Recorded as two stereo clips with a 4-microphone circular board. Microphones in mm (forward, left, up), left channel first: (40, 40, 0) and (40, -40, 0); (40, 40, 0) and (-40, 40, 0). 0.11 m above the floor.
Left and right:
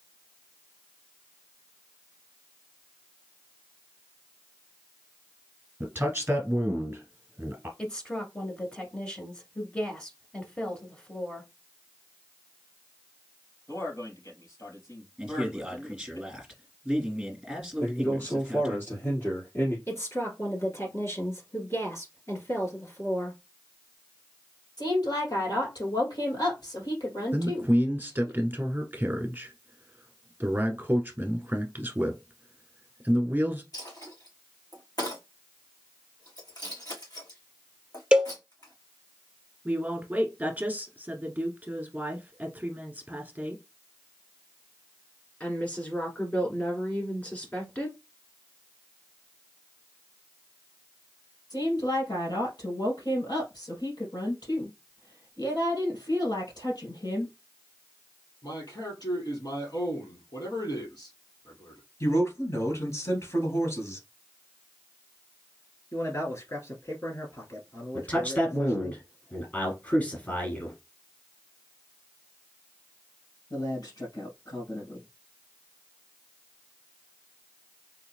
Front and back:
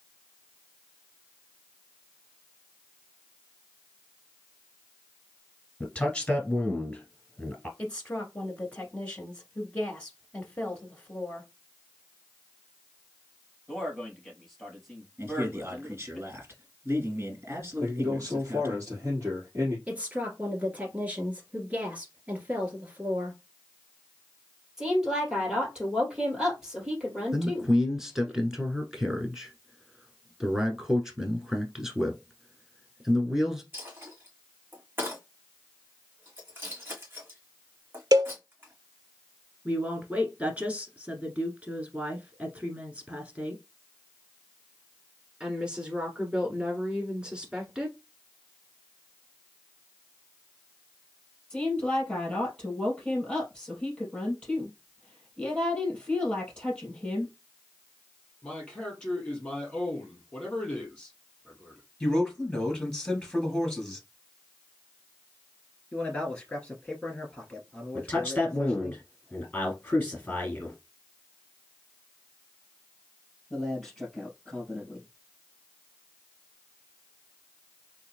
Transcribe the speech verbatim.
Touch that wound. And it struck one of the technicians, who gasped and fell to the floor. You're going to get me started seeing. And here the odd creature laughed, leaving me in absolute ignorance. They can go so far as to hinder any. It struck one of the technicians, who gasped and fell to the floor. Seemed like I'd ought to woke him up so he could run then too. Then the queen stepped into her carriage. The rag coachman cracked his whip, and the wheels. We won't wait, Duchess, said the Duke to his wife at three minutes past eight. And Missus Rockerbilt never even suspected? Seemed like I'd ought to woke him up so he could run too. Yet I didn't feel like touching him. My character is my own, whatever it is, I blurted. He wrote the note and sent for the horses. He went about with scraps of paper in her pocket, on which touch that wound, and I'll crucify you. The lad struck out confidently.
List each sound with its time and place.
5.8 s a man speaking: 55° right, 1.2 m
7.8 s a woman speaking: 40° left, 1.1 m
13.7 s a man speaking: 85° left, 3 m
15.2 s a man speaking: 170° right, 2 m
17.8 s a man speaking: 135° left, 2 m
19.9 s a woman speaking: 115° left, 1.8 m
24.8 s a woman speaking: 100° left, 3 m
27.3 s a man speaking: 105° right, 1.2 m
33.7 s a dropped coin: 120° left, 2.5 m
38.1 s a cowbell: 165° right, 0.7 m
39.6 s a woman speaking: 130° right, 1.2 m
45.4 s a woman speaking: 120° left, 1.6 m
51.5 s a woman speaking: 75° left, 3.5 m
58.4 s a man speaking: 75° left, 3 m
62.0 s a man speaking: 75° left, 2.5 m
65.9 s a man speaking: 65° left, 2.5 m
68.0 s a man speaking: 50° left, 1.7 m
73.5 s a man speaking: 80° left, 2.5 m